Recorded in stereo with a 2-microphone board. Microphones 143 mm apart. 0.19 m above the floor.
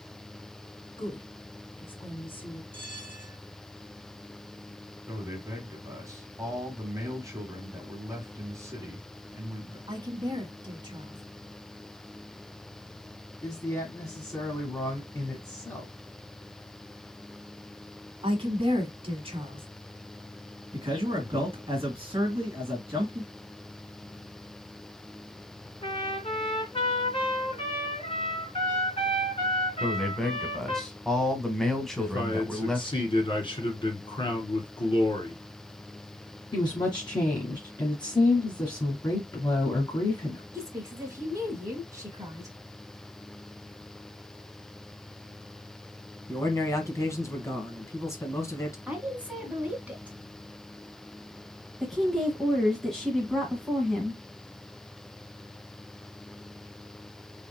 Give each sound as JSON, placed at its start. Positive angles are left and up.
{"t": 1.0, "sound": "a woman speaking", "side_deg": 40, "distance_m": 1.5}
{"t": 2.7, "sound": "a bell", "side_deg": -15, "distance_m": 2.0}
{"t": 5.1, "sound": "a man speaking", "side_deg": -20, "distance_m": 1.7}
{"t": 9.9, "sound": "a woman speaking", "side_deg": -35, "distance_m": 1.1}
{"t": 13.4, "sound": "a man speaking", "side_deg": 20, "distance_m": 1.2}
{"t": 18.2, "sound": "a woman speaking", "side_deg": -40, "distance_m": 1.2}
{"t": 20.7, "sound": "a man speaking", "side_deg": -30, "distance_m": 1.9}
{"t": 25.8, "sound": "a trumpet", "side_deg": 45, "distance_m": 2.0}
{"t": 29.8, "sound": "a man speaking", "side_deg": 0, "distance_m": 1.3}
{"t": 32.0, "sound": "a man speaking", "side_deg": 40, "distance_m": 1.8}
{"t": 36.5, "sound": "a woman speaking", "side_deg": 30, "distance_m": 1.1}
{"t": 40.5, "sound": "a woman speaking", "side_deg": -25, "distance_m": 1.2}
{"t": 46.3, "sound": "a man speaking", "side_deg": 20, "distance_m": 1.2}
{"t": 48.9, "sound": "a woman speaking", "side_deg": -10, "distance_m": 1.7}
{"t": 51.8, "sound": "a woman speaking", "side_deg": 0, "distance_m": 1.3}